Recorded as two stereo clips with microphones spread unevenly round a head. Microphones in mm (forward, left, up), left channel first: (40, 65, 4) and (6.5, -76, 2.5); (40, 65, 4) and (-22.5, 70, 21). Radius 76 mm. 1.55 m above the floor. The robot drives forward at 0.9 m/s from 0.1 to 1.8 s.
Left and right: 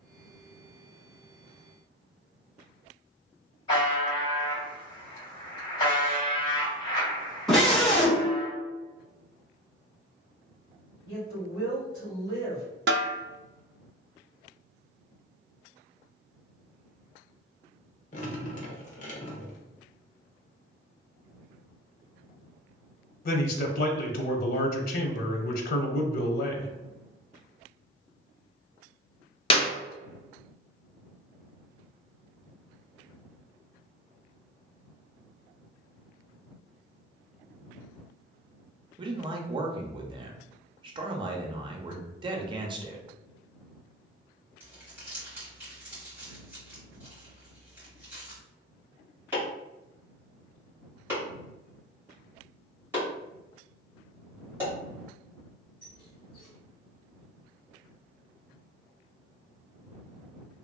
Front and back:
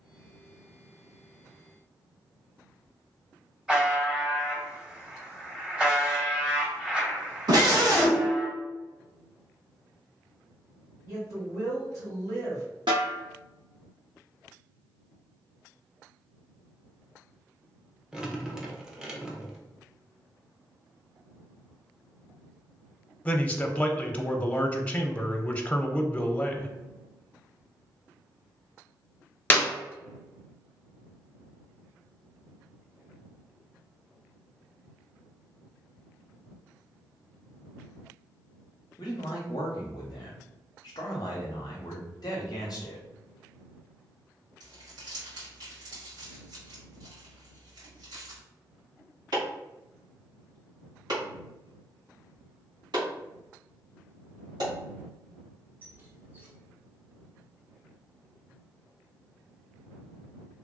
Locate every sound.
3.7 s a buzzer: 120° left, 1.7 m
7.5 s a scream: 165° left, 1.0 m
11.1 s a woman speaking: 175° right, 1.3 m
12.9 s a snare drum: 135° right, 0.5 m
18.1 s dripping: 110° left, 0.7 m
23.2 s a man speaking: 60° left, 0.5 m
29.5 s a clap: 65° left, 0.6 m
39.0 s a man speaking: 55° right, 0.5 m
44.6 s crumpling: straight behind, 1.7 m
49.3 s chopping: straight behind, 1.7 m
55.8 s a squeak: 130° left, 0.8 m